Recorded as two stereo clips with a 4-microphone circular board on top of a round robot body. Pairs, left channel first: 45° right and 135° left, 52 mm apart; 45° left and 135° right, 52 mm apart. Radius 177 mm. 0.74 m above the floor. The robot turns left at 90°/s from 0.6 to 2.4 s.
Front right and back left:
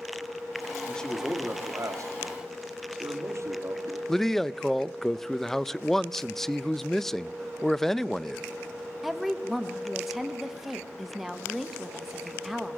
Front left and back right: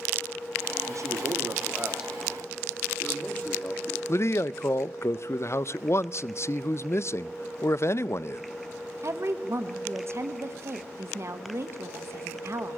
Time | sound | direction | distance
0.9 | a man speaking | 110° right | 2 m
4.1 | a man speaking | 35° left | 0.6 m
9.0 | a woman speaking | 140° right | 1.6 m